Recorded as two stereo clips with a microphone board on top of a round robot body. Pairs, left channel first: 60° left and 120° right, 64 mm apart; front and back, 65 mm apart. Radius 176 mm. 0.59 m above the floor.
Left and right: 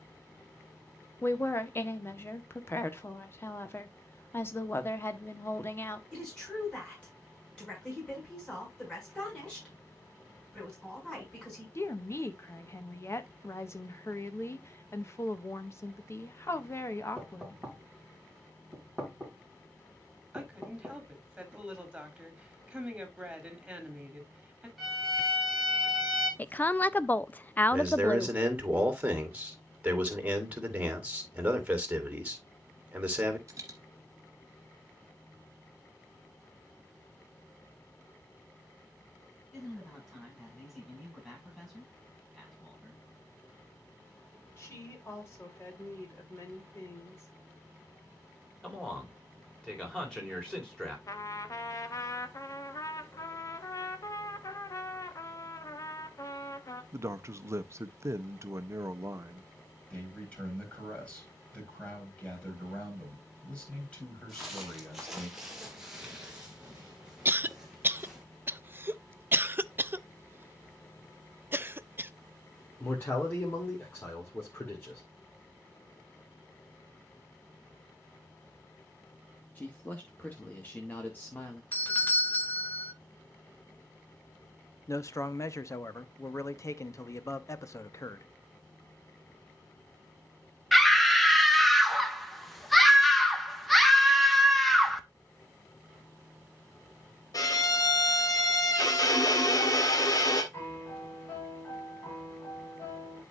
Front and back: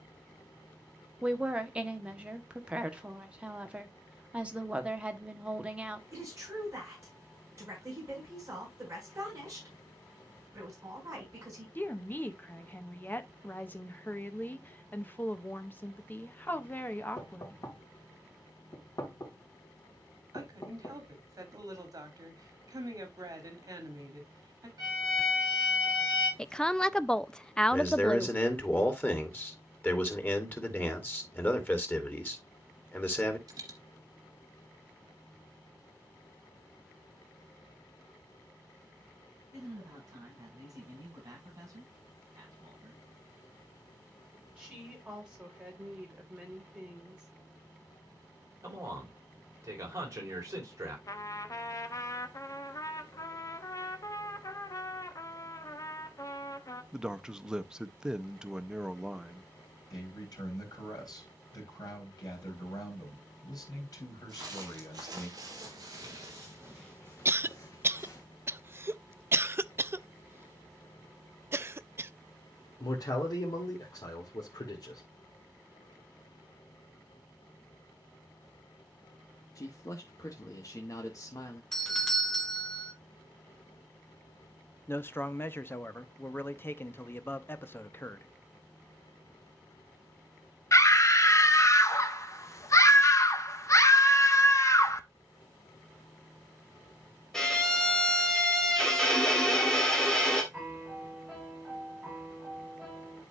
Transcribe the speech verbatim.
We were, in a measure, prepared for it, however, as the weather had been holding out. It is true that, directly he bit a piece off, the rest vanished. But it was all right, because he... Dear me, cried Henriette, rising hurriedly and full of warm sympathy. How very awkward. I couldn't help it, said the little doctor, coming up red and animated. And it come like a bolt out of the blue. As there is an end to all things, there was an end to the dance and other festivities, and the savage... Isn't it about time that lazy Indian go back, Professor? asked Walter. She also had need of many things. Come along. Take a hunch on your cinch strap. The doctor's lips had thinned to a narrow line. They returned the caress. The crowd gathered around them, listening to her story as they... Mortality among the exiles was prodigious. She flushed prettily as she nodded, smiling. No strong measures, however, were really taken until the above episode occurred.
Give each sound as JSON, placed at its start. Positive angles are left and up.
{"t": 1.2, "sound": "a woman speaking", "azimuth_deg": 110, "distance_m": 1.3}
{"t": 6.1, "sound": "a woman speaking", "azimuth_deg": 140, "distance_m": 5.5}
{"t": 11.8, "sound": "a woman speaking", "azimuth_deg": 50, "distance_m": 1.2}
{"t": 17.2, "sound": "knocking", "azimuth_deg": -35, "distance_m": 2.0}
{"t": 20.3, "sound": "a woman speaking", "azimuth_deg": 160, "distance_m": 2.5}
{"t": 24.8, "sound": "a violin", "azimuth_deg": 150, "distance_m": 5.5}
{"t": 26.4, "sound": "a woman speaking", "azimuth_deg": 65, "distance_m": 0.6}
{"t": 27.7, "sound": "a man speaking", "azimuth_deg": -55, "distance_m": 2.5}
{"t": 33.5, "sound": "a dropped coin", "azimuth_deg": -160, "distance_m": 0.8}
{"t": 39.5, "sound": "a man speaking", "azimuth_deg": 145, "distance_m": 7.5}
{"t": 44.6, "sound": "a woman speaking", "azimuth_deg": 110, "distance_m": 3.5}
{"t": 48.6, "sound": "a man speaking", "azimuth_deg": 140, "distance_m": 3.5}
{"t": 51.1, "sound": "a trumpet", "azimuth_deg": 30, "distance_m": 1.0}
{"t": 56.9, "sound": "a man speaking", "azimuth_deg": -105, "distance_m": 0.8}
{"t": 59.9, "sound": "a man speaking", "azimuth_deg": -10, "distance_m": 3.0}
{"t": 64.3, "sound": "footsteps", "azimuth_deg": 155, "distance_m": 1.7}
{"t": 67.2, "sound": "a cough", "azimuth_deg": -155, "distance_m": 0.6}
{"t": 72.8, "sound": "a man speaking", "azimuth_deg": 5, "distance_m": 2.0}
{"t": 79.5, "sound": "a man speaking", "azimuth_deg": 5, "distance_m": 1.5}
{"t": 81.7, "sound": "a doorbell", "azimuth_deg": 80, "distance_m": 1.0}
{"t": 84.9, "sound": "a man speaking", "azimuth_deg": 45, "distance_m": 0.9}
{"t": 90.7, "sound": "a scream", "azimuth_deg": -30, "distance_m": 1.3}
{"t": 97.3, "sound": "a violin", "azimuth_deg": 80, "distance_m": 1.9}
{"t": 100.5, "sound": "a piano", "azimuth_deg": 110, "distance_m": 3.0}